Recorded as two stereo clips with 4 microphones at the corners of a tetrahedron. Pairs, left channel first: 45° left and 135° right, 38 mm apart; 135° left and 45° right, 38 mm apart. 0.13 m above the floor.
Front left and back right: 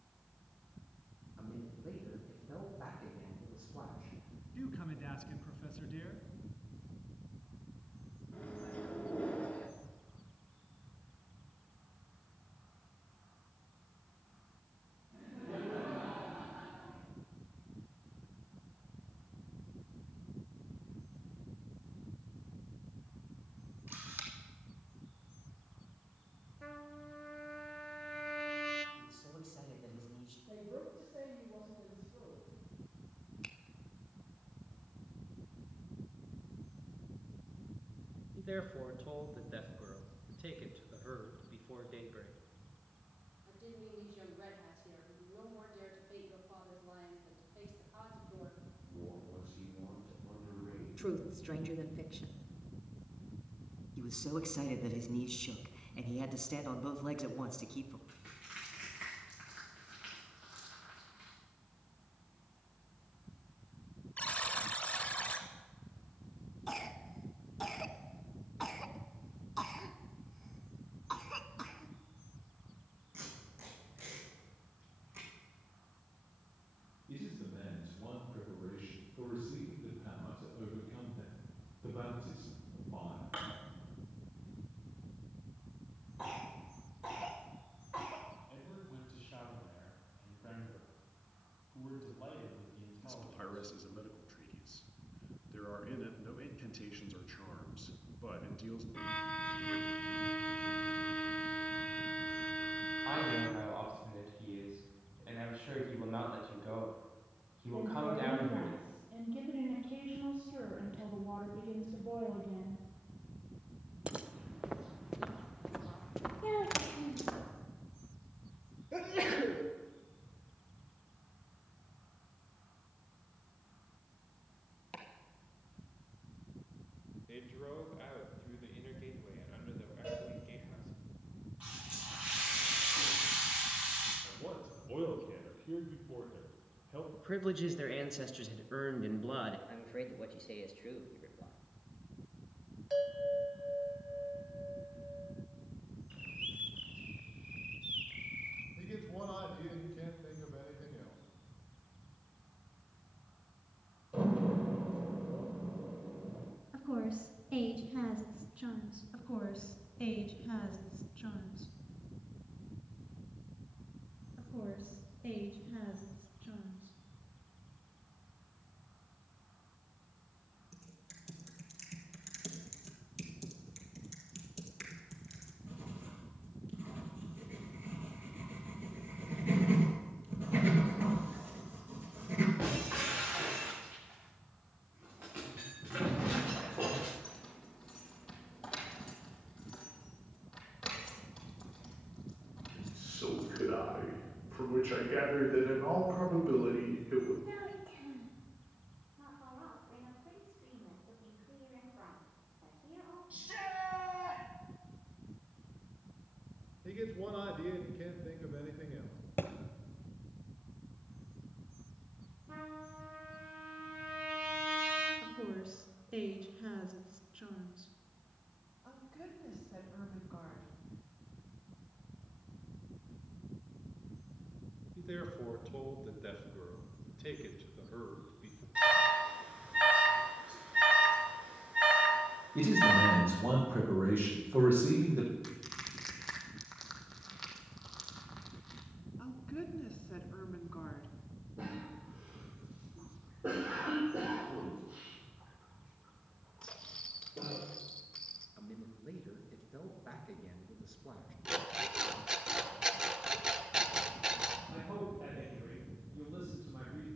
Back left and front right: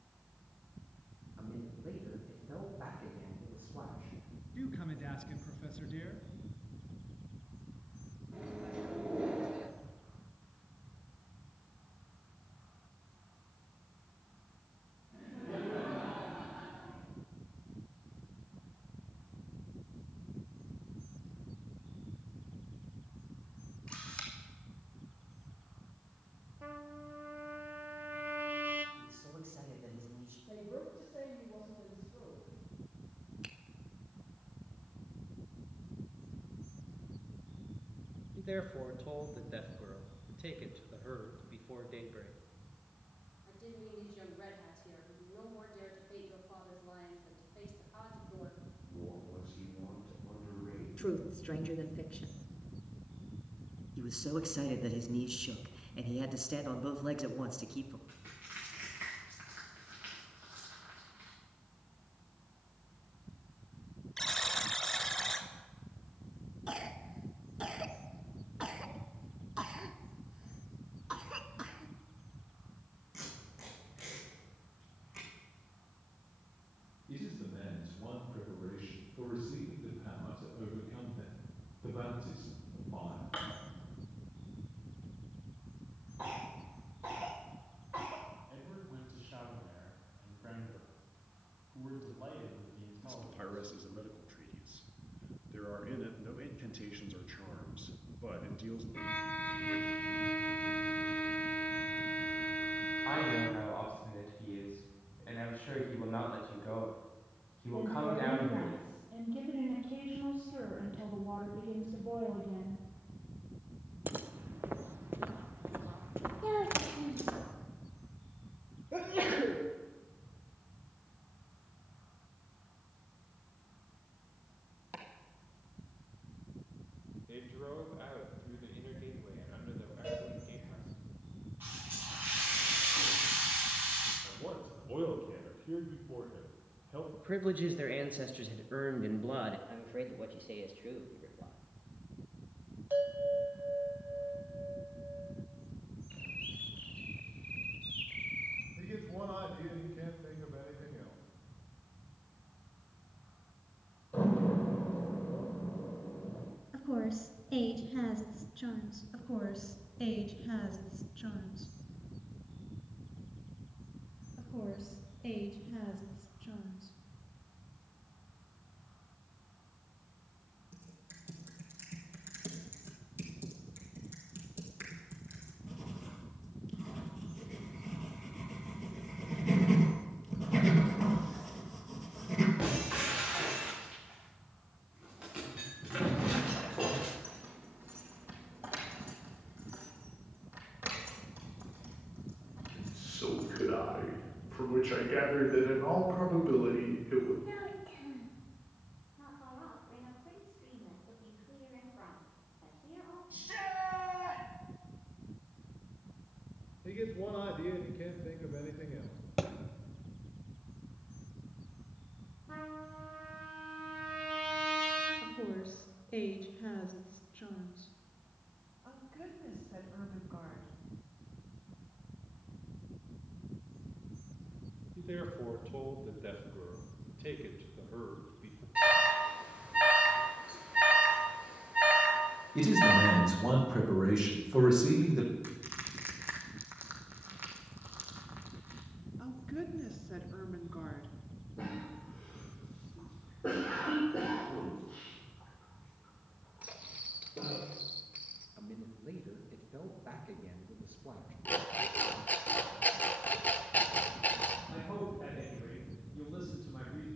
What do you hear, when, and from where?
1.4 s a man speaking: 80° right, 5.5 m
4.5 s a man speaking: 90° left, 1.3 m
8.3 s a microwave: 5° left, 1.7 m
15.1 s laughter: 140° right, 8.5 m
23.9 s a camera shutter: 160° right, 3 m
26.6 s a trumpet: 40° right, 1.3 m
28.9 s a man speaking: 45° right, 5.5 m
30.5 s a woman speaking: 150° right, 5 m
33.4 s a finger snap: 10° right, 0.9 m
38.4 s a man speaking: 95° right, 1.9 m
43.5 s a woman speaking: 160° right, 6 m
48.9 s a man speaking: 145° right, 7.5 m
51.0 s a woman speaking: 155° left, 1.5 m
54.0 s a man speaking: straight ahead, 1.2 m
58.1 s crushing: 75° right, 10 m
64.2 s a buzzer: 60° left, 1.5 m
66.7 s a cough: 45° right, 1.2 m
73.1 s tape being pulled: 130° right, 8 m
77.1 s a man speaking: 100° right, 5.5 m
83.3 s dishes clattering: 160° right, 8 m
86.2 s a cough: 70° right, 9.5 m
88.5 s a man speaking: 20° right, 4.5 m
93.0 s a man speaking: 30° right, 1.9 m
98.9 s a violin: 95° left, 0.6 m
103.0 s a man speaking: 175° right, 5.5 m
107.7 s a woman speaking: 85° right, 3 m
114.1 s footsteps: 75° right, 1.0 m; by 117.4 s 45° right, 2.5 m
116.4 s a child speaking: 5° right, 3 m
118.9 s a sneeze: 70° right, 3 m
124.9 s chopping: 25° right, 2.5 m
127.3 s a man speaking: 40° right, 3 m
130.0 s a cowbell: 95° right, 9.5 m
131.6 s a running tap: 75° right, 8.5 m
134.2 s a man speaking: 85° right, 3.5 m
137.1 s a man speaking: 60° right, 1.6 m
139.7 s a man speaking: 20° right, 2 m
142.9 s a bell: 50° right, 1.7 m
146.1 s a bird: straight behind, 1.4 m
148.8 s a man speaking: 40° right, 5 m
154.1 s a door slam: straight behind, 2.5 m
156.7 s a woman speaking: 125° right, 1.9 m
159.1 s a woman speaking: 60° left, 1.6 m
164.4 s a woman speaking: 125° right, 2.5 m
170.7 s typing on a keyboard: 45° right, 2.5 m
175.6 s writing: 135° right, 3 m
182.6 s breaking glass: 115° right, 8.5 m
187.2 s keys jangling: 30° right, 4 m
192.8 s a man speaking: 135° right, 8 m
197.4 s a child speaking: 140° right, 5 m
199.2 s a woman speaking: 150° right, 8.5 m
203.3 s a shout: 85° right, 4.5 m
206.8 s a man speaking: 165° left, 1.7 m
209.4 s a thud: 50° left, 1.1 m
212.5 s a trumpet: 145° right, 5 m
215.2 s a woman speaking: 175° left, 1.7 m
218.8 s a woman speaking: 65° right, 6.5 m
225.0 s a man speaking: 55° right, 2.5 m
228.8 s an alarm: 90° right, 3 m
232.6 s a man speaking: 120° right, 5.5 m
235.4 s crushing: 40° right, 2 m
239.2 s a woman speaking: 25° left, 1.3 m
241.6 s a cough: 165° right, 6.5 m
246.6 s cutlery clinking: 15° right, 1.2 m
248.6 s a man speaking: 45° right, 2.5 m
251.4 s an alarm clock: 160° left, 1.2 m
254.7 s a man speaking: 145° right, 4.5 m